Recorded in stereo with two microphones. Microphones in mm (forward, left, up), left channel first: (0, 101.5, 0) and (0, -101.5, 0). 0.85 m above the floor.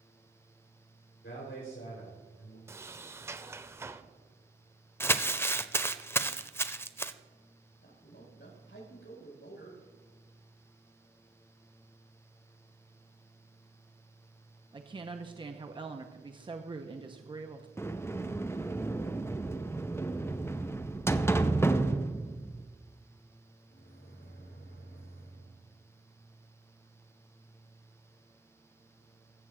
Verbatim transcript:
Valet Sada. I can go with motor. I can't understand how Eleanor could be so rude and disagreeable to me.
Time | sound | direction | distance
1.2 | a man speaking | 75° left (ahead or behind) | 3.5 m
2.7 | a sliding door | 15° right (ahead or behind) | 0.7 m
5.0 | crumpling | 10° left (ahead or behind) | 0.6 m
7.8 | a man speaking | 65° left (ahead or behind) | 5 m
14.7 | a woman speaking | 25° right (ahead or behind) | 0.8 m
17.8 | a sliding door | 10° left (ahead or behind) | 0.6 m
23.7 | a microwave | 80° left | 3 m